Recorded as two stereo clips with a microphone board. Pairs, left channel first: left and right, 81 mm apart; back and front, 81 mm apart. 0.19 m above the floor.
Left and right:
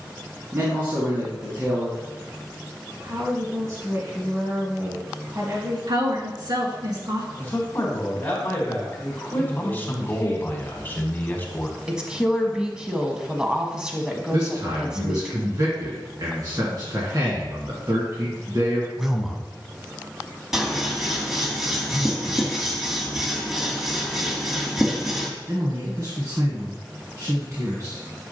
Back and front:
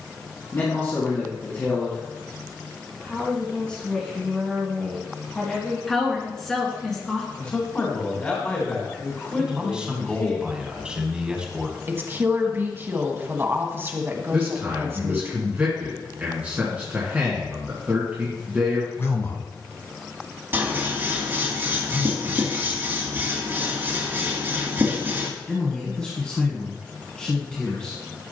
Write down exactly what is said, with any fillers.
Men also were the, the tale of power against victory, where are they? Had every power itself is awful. I took my bullet out my back and quit. It was some goal by us in the escort. It's kill or be killed for the officer that goes This time he was convicted and sentenced to hang on the thirteenth day of Wilma. Emily, this was Simon. Shed tears.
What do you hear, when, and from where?
0.5 s a man speaking: 130° right, 2.5 m
3.0 s a woman speaking: 105° right, 1.4 m
5.9 s a woman speaking: 95° right, 2.5 m
7.4 s a man speaking: 130° left, 1.7 m
9.4 s a man speaking: 65° left, 1.4 m
11.9 s a woman speaking: 20° right, 1.3 m
14.3 s a man speaking: 65° right, 2 m
19.0 s a man speaking: 175° right, 1.1 m
20.5 s scissors: 10° right, 1.7 m
25.5 s a man speaking: 105° right, 1.6 m